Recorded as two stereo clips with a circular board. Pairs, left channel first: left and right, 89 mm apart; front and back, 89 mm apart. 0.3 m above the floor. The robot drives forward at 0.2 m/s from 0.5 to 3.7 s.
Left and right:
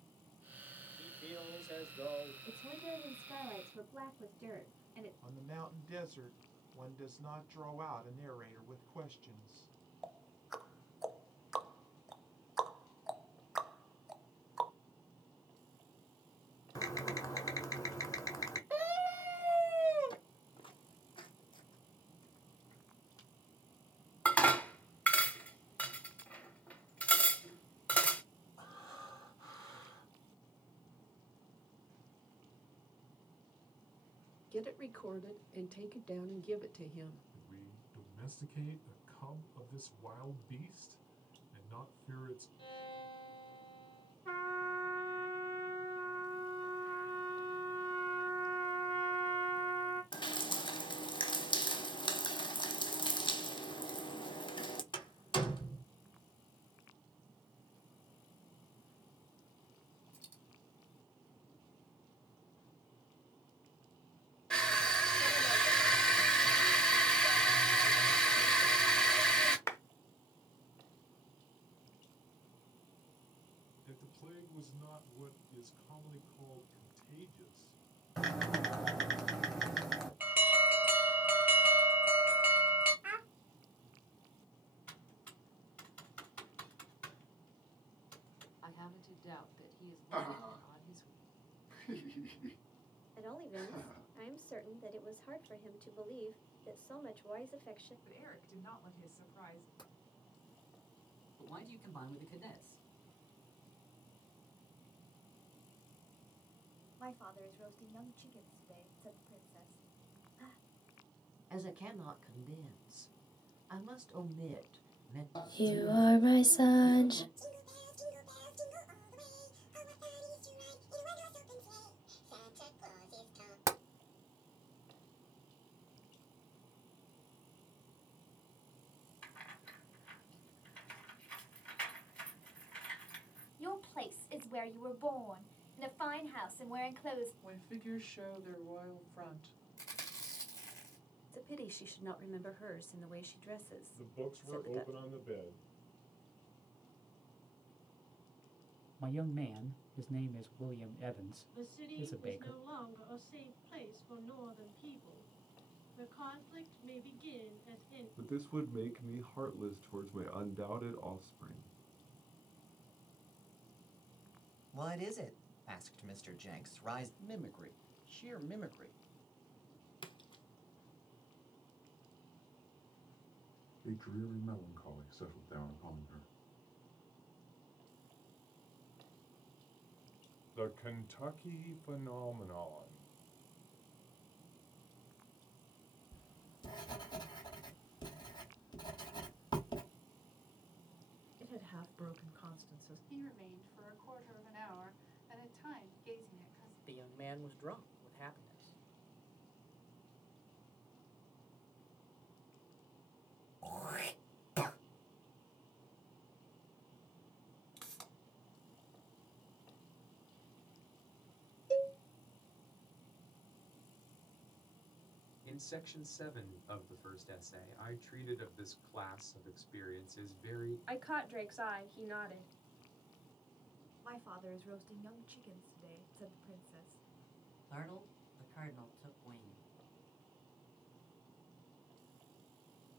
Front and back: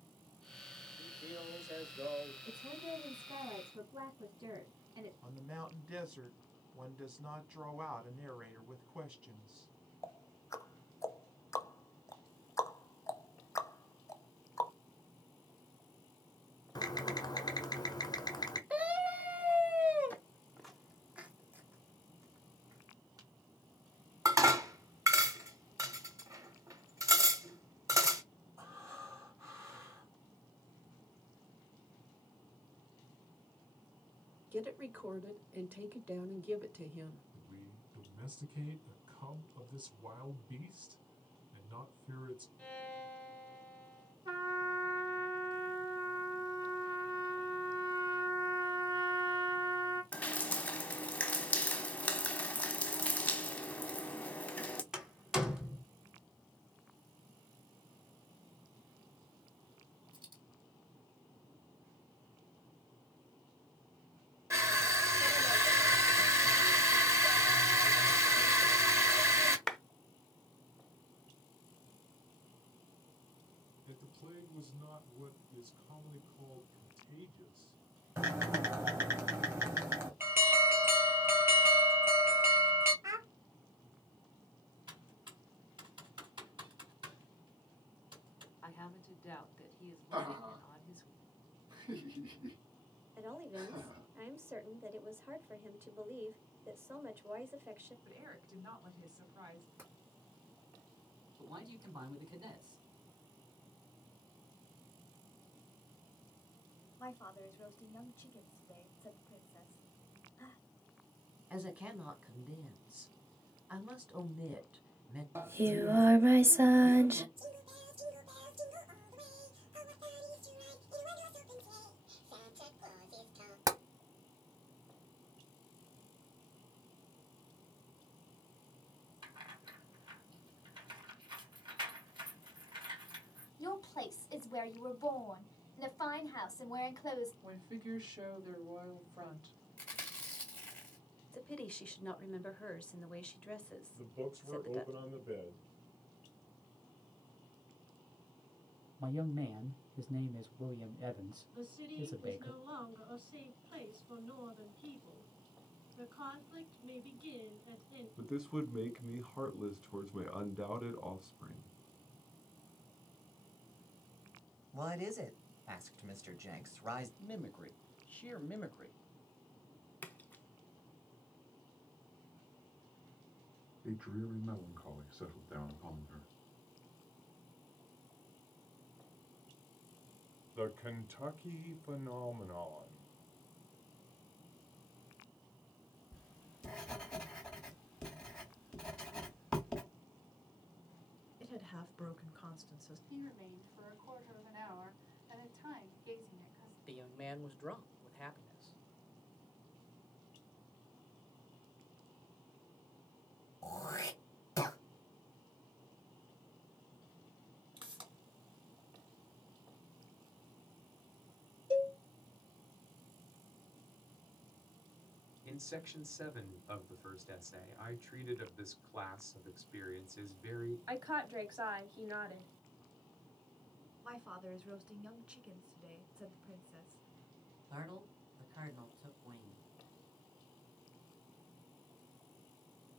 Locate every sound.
1.0 s a man speaking: 175° left, 1.3 m
2.5 s a woman speaking: 160° right, 1.6 m
5.2 s a man speaking: 140° right, 0.9 m
10.0 s ticking: 10° right, 0.6 m
16.8 s typing on a keyboard: 40° left, 1.1 m
18.7 s a scream: 130° right, 1.3 m
20.1 s footsteps: 70° left, 0.9 m; by 23.3 s 140° left, 1.7 m
24.2 s dishes clattering: 155° left, 0.7 m
28.6 s breathing: 130° left, 2.5 m
34.5 s a woman speaking: 150° left, 1.0 m
37.3 s a man speaking: 160° left, 3 m
42.6 s a violin: 75° left, 0.9 m
44.2 s a trumpet: 160° left, 2.5 m
50.1 s dripping: 70° left, 0.8 m
54.9 s a door slam: 95° left, 1.7 m
60.1 s a dropped coin: 155° left, 2.5 m
64.5 s crushing: 165° left, 0.9 m
69.7 s a clap: 80° left, 0.9 m
73.8 s a man speaking: 170° left, 2.5 m
78.2 s typing on a keyboard: 175° left, 1.7 m
80.2 s an alarm: 145° right, 1.9 m
83.0 s a child speaking: 155° right, 0.6 m
84.9 s typing on a keyboard: 160° left, 3 m
88.6 s a woman speaking: 65° left, 1.6 m
90.1 s laughter: 165° left, 2.5 m
93.2 s a woman speaking: 150° left, 1.0 m
98.0 s a woman speaking: 145° left, 2.5 m
99.8 s tapping: 115° left, 1.5 m
101.4 s a man speaking: 155° left, 3 m
107.0 s a woman speaking: 40° left, 1.2 m
111.5 s a woman speaking: 145° right, 1.0 m
115.3 s singing: 120° left, 0.5 m
117.4 s singing: 175° left, 2.5 m
123.7 s tapping: 140° right, 0.6 m
129.2 s keys jangling: 165° left, 1.8 m
133.6 s a woman speaking: 25° left, 1.6 m
137.4 s a woman speaking: 170° left, 2.5 m
139.8 s chewing: 65° left, 2.0 m
141.3 s a woman speaking: 60° left, 1.0 m
143.9 s a man speaking: 160° left, 1.6 m
149.0 s a man speaking: straight behind, 1.4 m
151.5 s a woman speaking: 160° left, 3 m
158.2 s a man speaking: 120° right, 0.9 m
164.7 s a man speaking: 170° left, 1.5 m
167.2 s a man speaking: 35° left, 1.0 m
170.0 s a splash: 70° left, 0.7 m
173.8 s a man speaking: 105° left, 1.4 m
180.6 s a man speaking: 140° left, 1.2 m
186.1 s writing: 80° left, 1.6 m
191.4 s a woman speaking: 100° right, 0.9 m
193.1 s a woman speaking: 175° right, 2.5 m
196.9 s a man speaking: 75° left, 0.9 m
203.6 s throat clearing: 35° left, 1.7 m
207.8 s a pop: 175° left, 1.9 m
211.7 s a cowbell: 165° left, 2 m
215.4 s a man speaking: 130° left, 1.8 m
220.9 s a woman speaking: 170° right, 1.5 m
224.0 s a woman speaking: 125° right, 1.0 m
227.7 s a man speaking: 160° left, 3 m